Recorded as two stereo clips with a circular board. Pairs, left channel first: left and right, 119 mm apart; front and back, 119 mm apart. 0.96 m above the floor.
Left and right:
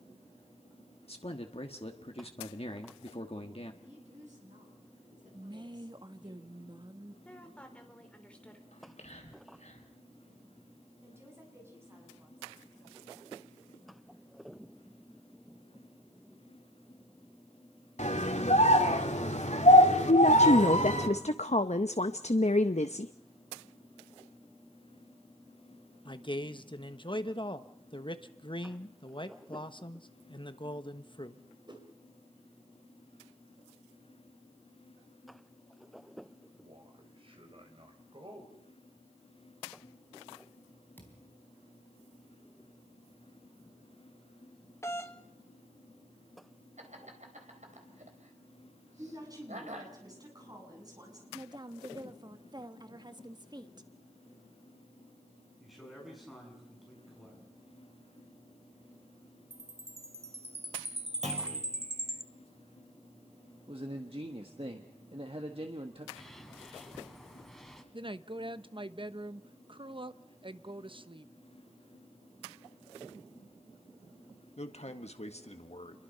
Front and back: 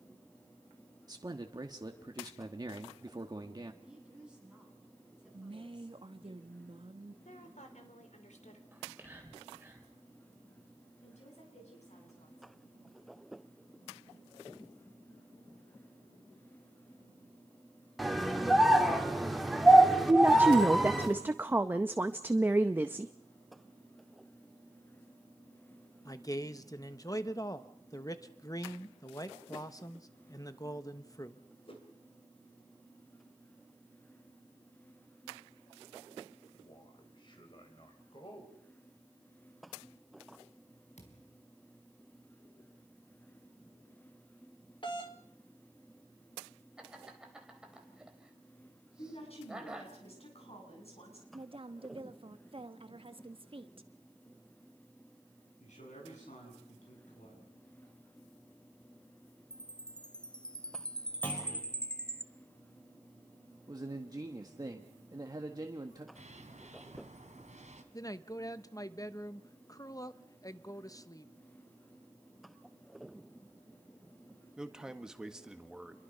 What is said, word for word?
Splendid bracelet produced by veneering before going down. Nay, are there none? Sarah thought Emily understood her. Do not you know that Mister Collins wants to marry Lizzie? I gazed and enjoyed it all, the rich green, the white blossoms, and the golden fruit. Why should I not go? Do not you know that Mister Collins wants... Madame de Villefort fell at her husband's feet. He showed every sign of complete collapse. It was an ingenious thing, and it had a genuine touch. Then I'd go down to my bedroom, curl up, and go to sleep. No time was wasted in words.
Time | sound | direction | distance
1.1 | a man speaking | 125° left | 1.4 m
3.8 | a woman speaking | 100° right | 8 m
5.3 | a woman speaking | 140° right | 1.3 m
7.2 | a woman speaking | 10° left | 4 m
8.7 | whispering | 110° left | 3.5 m
11.0 | a woman speaking | 20° right | 8.5 m
18.0 | a scream | 90° left | 3 m
20.1 | a woman speaking | 105° left | 0.7 m
26.1 | a man speaking | 55° left | 1.3 m
31.7 | a whoosh | 40° right | 3 m
36.6 | a man speaking | 50° right | 5.5 m
41.0 | a thud | 15° left | 4 m
44.8 | a doorbell | 30° left | 1.6 m
46.8 | laughter | 95° right | 4 m
49.0 | a woman speaking | 35° right | 9 m
51.3 | a woman speaking | 140° right | 1.5 m
55.6 | a man speaking | straight ahead | 8.5 m
59.5 | a chime | 80° right | 1.0 m
61.2 | a clunk | 75° right | 5 m
63.7 | a man speaking | 125° right | 1.6 m
66.2 | a bird | straight behind | 2 m
67.9 | a woman speaking | 55° right | 0.7 m
74.6 | a man speaking | 95° left | 1.7 m